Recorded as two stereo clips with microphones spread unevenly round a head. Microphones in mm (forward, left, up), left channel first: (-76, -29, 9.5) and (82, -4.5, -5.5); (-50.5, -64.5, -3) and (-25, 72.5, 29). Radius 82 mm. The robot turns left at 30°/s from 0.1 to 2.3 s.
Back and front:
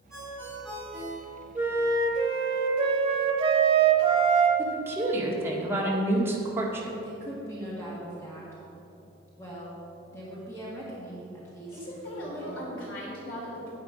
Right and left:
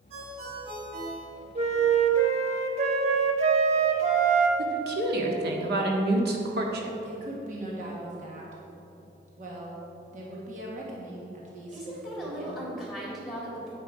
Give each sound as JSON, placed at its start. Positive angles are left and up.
{"t": 0.1, "sound": "a ringtone", "azimuth_deg": 120, "distance_m": 4.0}
{"t": 1.6, "sound": "a flute", "azimuth_deg": 90, "distance_m": 1.0}
{"t": 4.6, "sound": "a woman speaking", "azimuth_deg": 85, "distance_m": 1.7}
{"t": 7.0, "sound": "a woman speaking", "azimuth_deg": 110, "distance_m": 1.8}
{"t": 11.7, "sound": "a woman speaking", "azimuth_deg": 170, "distance_m": 4.0}